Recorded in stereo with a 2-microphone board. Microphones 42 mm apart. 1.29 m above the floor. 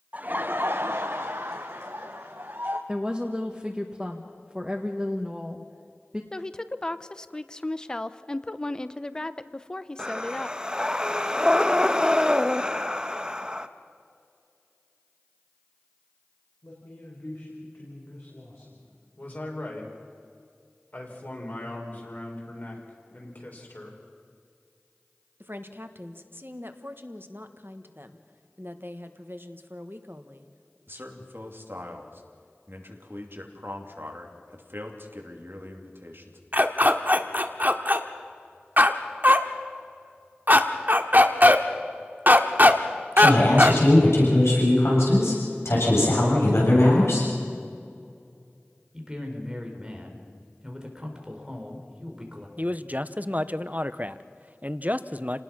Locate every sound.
0.1 s laughter: 35° right (ahead or behind), 0.6 m; by 2.8 s 70° right (ahead or behind), 1.5 m
2.9 s a woman speaking: 20° right (ahead or behind), 1.4 m
6.3 s a woman speaking: 20° left (ahead or behind), 0.8 m
10.0 s breathing: 20° right (ahead or behind), 0.8 m
16.6 s a man speaking: 60° left (ahead or behind), 4.5 m
19.2 s a man speaking: 45° left (ahead or behind), 5 m
25.4 s a woman speaking: 55° right (ahead or behind), 1.4 m
30.9 s a man speaking: 55° right (ahead or behind), 2.5 m
36.5 s a dog barking: 45° right (ahead or behind), 1.1 m
43.2 s a woman speaking: 85° left, 7.5 m
48.9 s a man speaking: 20° right (ahead or behind), 3.5 m
52.6 s a man speaking: 40° right (ahead or behind), 0.7 m